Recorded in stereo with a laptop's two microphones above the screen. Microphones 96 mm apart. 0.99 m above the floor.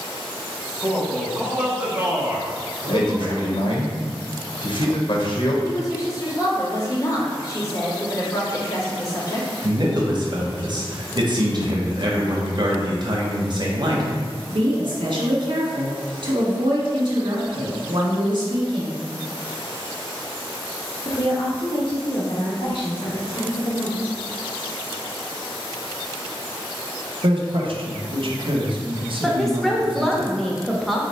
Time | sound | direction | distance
0.8 | a man speaking | 10° left (ahead or behind) | 1.7 m
2.9 | a man speaking | 60° left (ahead or behind) | 0.7 m
5.6 | a woman speaking | 35° left (ahead or behind) | 1.7 m
9.6 | a man speaking | 50° right (ahead or behind) | 1.1 m
14.5 | a woman speaking | 55° right (ahead or behind) | 1.6 m
21.1 | a woman speaking | 60° left (ahead or behind) | 1.1 m
27.2 | a man speaking | 60° right (ahead or behind) | 0.8 m
29.2 | a woman speaking | 5° left (ahead or behind) | 0.6 m